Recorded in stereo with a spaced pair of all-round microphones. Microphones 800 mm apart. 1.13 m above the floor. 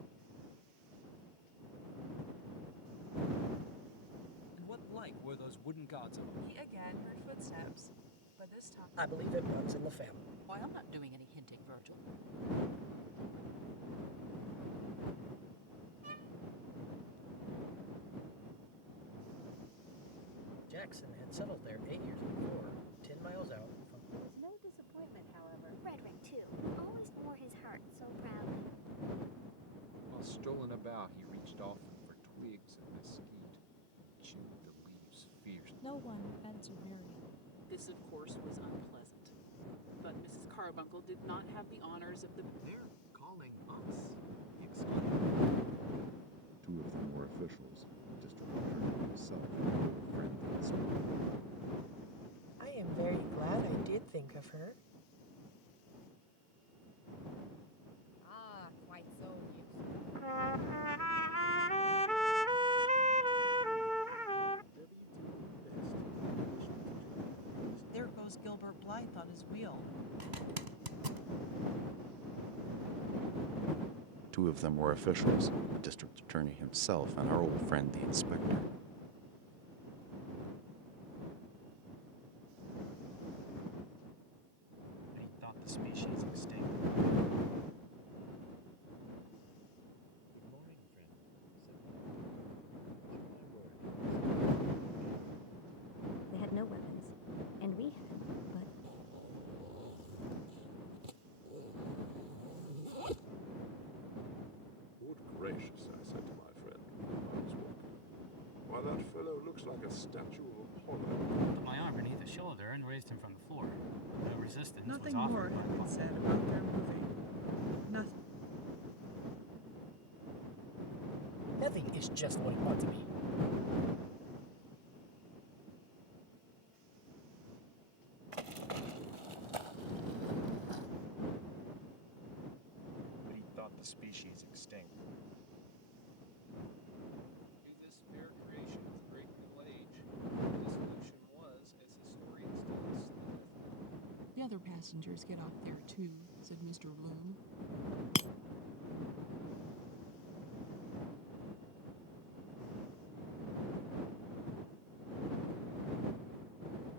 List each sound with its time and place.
4.6 s a man speaking: 35° left (ahead or behind)
6.4 s a woman speaking: 70° right (ahead or behind)
9.0 s a man speaking: 65° right (ahead or behind)
10.5 s a woman speaking: 35° right (ahead or behind)
16.0 s a violin: 65° right (ahead or behind)
20.7 s a man speaking: 45° right (ahead or behind)
24.1 s a woman speaking: 50° right (ahead or behind)
25.8 s a woman speaking: 35° right (ahead or behind)
30.1 s a man speaking: 55° right (ahead or behind)
35.8 s a woman speaking: 10° left (ahead or behind)
37.7 s a woman speaking: 80° right
42.6 s a man speaking: 65° right (ahead or behind)
46.6 s a man speaking: 15° right (ahead or behind)
52.6 s a woman speaking: 45° right (ahead or behind)
58.2 s a woman speaking: 50° left (ahead or behind)
60.1 s a trumpet: 75° right (ahead or behind)
64.7 s a man speaking: 85° right
67.9 s a woman speaking: 40° left (ahead or behind)
70.2 s a zipper: 65° right (ahead or behind)
74.3 s a man speaking: 80° right
85.1 s a man speaking: 80° right
90.3 s a man speaking: 60° right (ahead or behind)
96.3 s a woman speaking: 55° left (ahead or behind)
98.8 s a zipper: 85° right
105.0 s a man speaking: 80° right
111.6 s a man speaking: 80° right
114.8 s a woman speaking: 20° right (ahead or behind)
121.5 s a man speaking: 40° right (ahead or behind)
128.3 s running footsteps: 40° right (ahead or behind); by 130.9 s 30° right (ahead or behind)
133.3 s a man speaking: 50° right (ahead or behind)
137.6 s a man speaking: 45° right (ahead or behind)
144.4 s a woman speaking: 25° right (ahead or behind)
148.2 s breaking glass: 10° left (ahead or behind)